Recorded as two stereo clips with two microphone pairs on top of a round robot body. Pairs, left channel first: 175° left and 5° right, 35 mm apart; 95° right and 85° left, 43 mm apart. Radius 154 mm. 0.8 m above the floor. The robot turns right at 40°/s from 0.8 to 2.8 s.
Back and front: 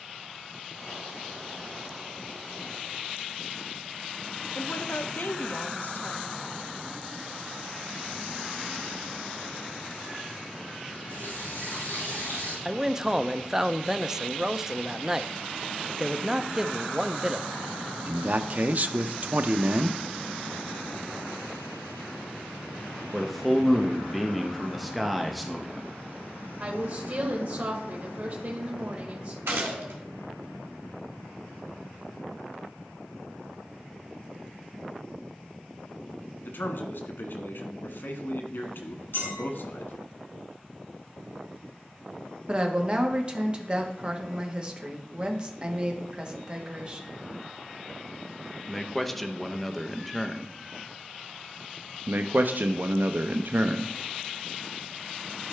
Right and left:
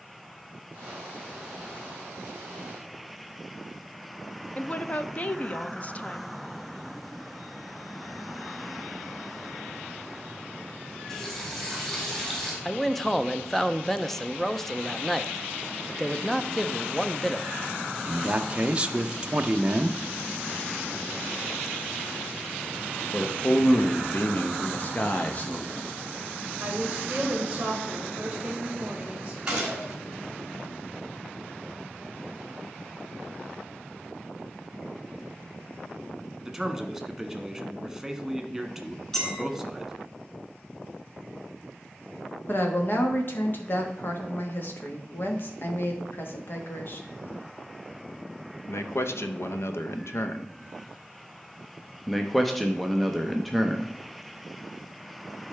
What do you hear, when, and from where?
4.5 s a woman speaking: 155° right, 0.8 m
11.1 s a running tap: straight behind, 4.5 m
12.7 s a man speaking: straight ahead, 0.6 m
18.1 s a man speaking: 25° left, 0.6 m
23.1 s a man speaking: 75° right, 0.9 m
26.6 s a woman speaking: 15° left, 2.0 m
29.5 s a gunshot: 5° left, 1.1 m
36.5 s a man speaking: 165° left, 1.5 m
39.1 s a clink: straight behind, 4.5 m
42.5 s a woman speaking: 60° right, 1.3 m
48.7 s a man speaking: 95° right, 0.8 m
52.1 s a man speaking: 5° right, 0.6 m